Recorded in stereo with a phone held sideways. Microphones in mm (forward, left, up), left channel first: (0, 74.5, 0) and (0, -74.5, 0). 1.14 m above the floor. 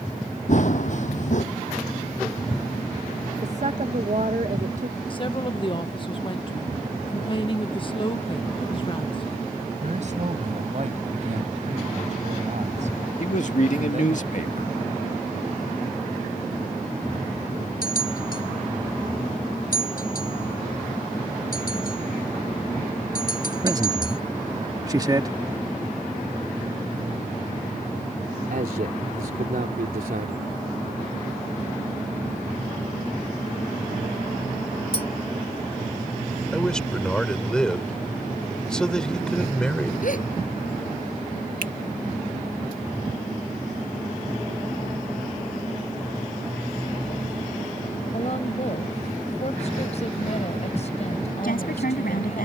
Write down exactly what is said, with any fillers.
The suck of the water as it took. Several of the officers went to, complaining of the slow play of his rounds. Very slowly, the light began to his eyes. He was reading a newspaper. Presently, she said, "As yet, this could not be decided. I wish Bernard had lived so that he could have married me." Along both, forked strips of metal extant. Jasper turned around and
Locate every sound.
0.5 s running footsteps: 55° left (ahead or behind)
3.4 s a woman speaking: 55° right (ahead or behind)
5.1 s a woman speaking: 35° left (ahead or behind)
9.8 s a man speaking: 55° right (ahead or behind)
13.2 s a man speaking: 55° left (ahead or behind)
17.8 s a bell: 85° left
23.6 s a man speaking: 25° right (ahead or behind)
28.5 s a man speaking: 75° right (ahead or behind)
34.9 s tapping: 40° right (ahead or behind)
36.5 s a man speaking: 5° left (ahead or behind)
40.0 s a gasp: 65° left (ahead or behind)
41.6 s a finger snap: 75° right (ahead or behind)
48.1 s a woman speaking: 50° left (ahead or behind)
51.4 s a woman speaking: 75° left (ahead or behind)